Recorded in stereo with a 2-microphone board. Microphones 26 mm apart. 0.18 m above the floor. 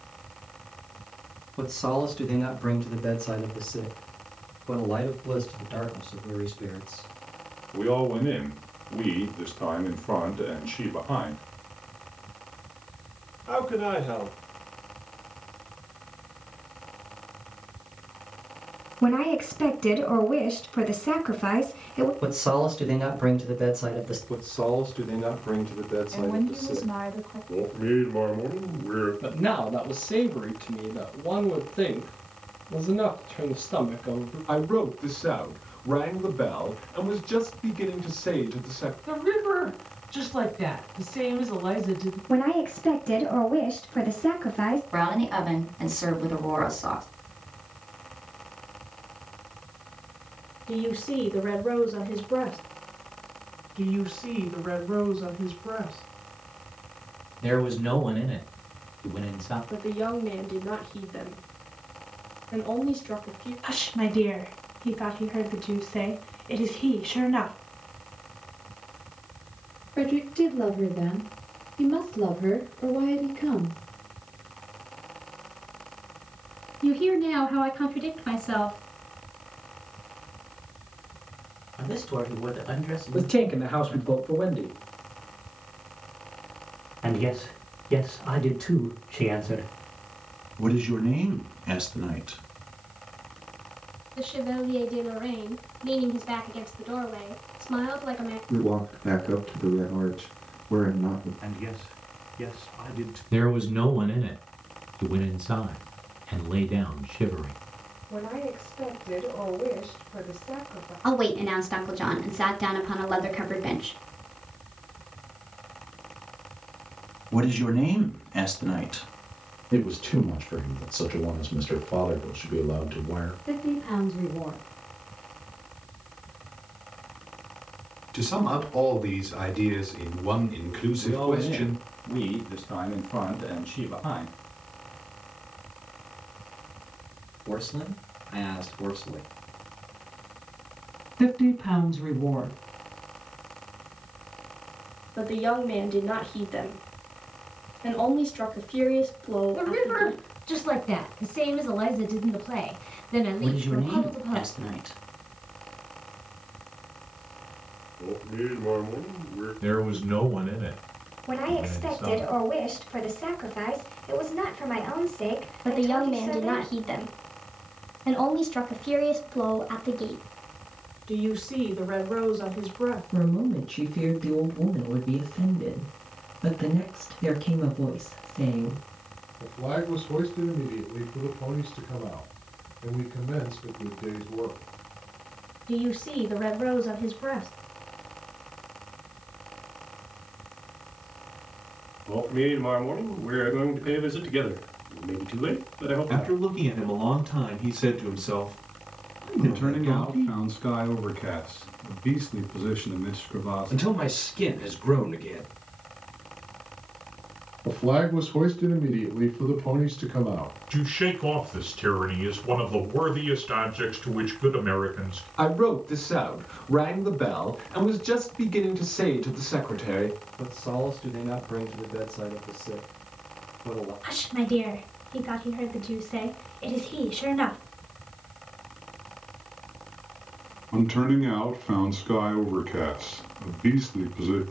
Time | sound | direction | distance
1.6 | a man speaking | 10° left (ahead or behind) | 1.1 m
7.7 | a man speaking | 40° left (ahead or behind) | 2.5 m
13.5 | a man speaking | 25° left (ahead or behind) | 2.5 m
19.0 | a woman speaking | 40° left (ahead or behind) | 1.4 m
22.2 | a man speaking | 20° right (ahead or behind) | 1.6 m
24.3 | a man speaking | 40° left (ahead or behind) | 2.5 m
26.1 | a woman speaking | 10° right (ahead or behind) | 1.0 m
27.5 | a man speaking | 30° left (ahead or behind) | 1.8 m
29.2 | a man speaking | 60° left (ahead or behind) | 3 m
34.5 | a man speaking | 25° left (ahead or behind) | 1.5 m
39.1 | a woman speaking | 5° right (ahead or behind) | 1.5 m
42.3 | a woman speaking | 55° left (ahead or behind) | 2.5 m
44.9 | a woman speaking | 5° left (ahead or behind) | 1.9 m
50.7 | a woman speaking | 60° left (ahead or behind) | 3 m
53.8 | a woman speaking | 30° right (ahead or behind) | 1.9 m
57.4 | a man speaking | 20° left (ahead or behind) | 1.9 m
59.7 | a woman speaking | 40° left (ahead or behind) | 2.5 m
63.6 | a woman speaking | 20° left (ahead or behind) | 1.2 m
70.0 | a woman speaking | 35° left (ahead or behind) | 3 m
76.8 | a woman speaking | 20° left (ahead or behind) | 2.5 m
81.8 | a man speaking | 30° left (ahead or behind) | 1.6 m
83.1 | a man speaking | 25° left (ahead or behind) | 1.7 m
87.0 | a man speaking | 25° left (ahead or behind) | 1.8 m
90.6 | a man speaking | 35° right (ahead or behind) | 1.3 m
94.2 | a woman speaking | 25° right (ahead or behind) | 1.4 m
98.5 | a man speaking | 10° left (ahead or behind) | 1.3 m
101.4 | a man speaking | 20° left (ahead or behind) | 1.6 m
103.3 | a man speaking | 35° right (ahead or behind) | 1.3 m
108.1 | a woman speaking | 50° left (ahead or behind) | 3 m
111.0 | a woman speaking | 10° left (ahead or behind) | 1.1 m
117.3 | a man speaking | 15° left (ahead or behind) | 1.4 m
119.7 | a man speaking | 45° left (ahead or behind) | 2.5 m
123.5 | a woman speaking | 25° left (ahead or behind) | 1.1 m
128.1 | a man speaking | centre (ahead or behind) | 1.8 m
131.0 | a man speaking | 50° left (ahead or behind) | 2.5 m
137.4 | a man speaking | 30° left (ahead or behind) | 2.5 m
141.2 | a woman speaking | 5° left (ahead or behind) | 2 m
145.2 | a woman speaking | 35° left (ahead or behind) | 2.5 m
149.6 | a woman speaking | 45° left (ahead or behind) | 1.9 m
153.4 | a man speaking | 35° right (ahead or behind) | 1.5 m
158.0 | a man speaking | 35° left (ahead or behind) | 2.5 m
159.6 | a man speaking | 40° right (ahead or behind) | 1.9 m
161.3 | a woman speaking | 25° left (ahead or behind) | 1.8 m
165.7 | a woman speaking | 20° left (ahead or behind) | 1.2 m
171.1 | a woman speaking | 20° right (ahead or behind) | 1.5 m
173.1 | a woman speaking | 10° left (ahead or behind) | 2 m
179.4 | a man speaking | 45° left (ahead or behind) | 3 m
185.7 | a woman speaking | 50° left (ahead or behind) | 2.0 m
192.1 | a man speaking | 10° left (ahead or behind) | 1.7 m
196.1 | a man speaking | 30° right (ahead or behind) | 1.5 m
199.4 | a man speaking | 50° left (ahead or behind) | 2.5 m
203.7 | a man speaking | 40° left (ahead or behind) | 2 m
207.7 | a man speaking | 20° right (ahead or behind) | 1.2 m
210.7 | a man speaking | 35° right (ahead or behind) | 1.9 m
215.4 | a man speaking | 20° left (ahead or behind) | 1.7 m
220.4 | a man speaking | 30° left (ahead or behind) | 1.9 m
224.0 | a woman speaking | 20° left (ahead or behind) | 2 m
230.7 | a man speaking | 20° right (ahead or behind) | 1.2 m